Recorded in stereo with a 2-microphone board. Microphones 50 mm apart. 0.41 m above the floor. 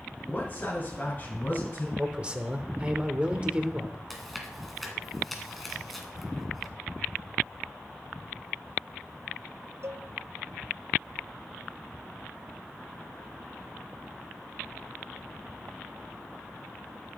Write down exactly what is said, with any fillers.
What satisfaction was it to... Oh, Priscilla, I am unwilling to give you up.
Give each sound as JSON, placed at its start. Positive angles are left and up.
{"t": 0.3, "sound": "a man speaking", "side_deg": 30, "distance_m": 3.5}
{"t": 2.0, "sound": "a man speaking", "side_deg": -20, "distance_m": 1.4}
{"t": 4.1, "sound": "chewing", "side_deg": 0, "distance_m": 2.0}
{"t": 9.8, "sound": "a cowbell", "side_deg": -60, "distance_m": 0.5}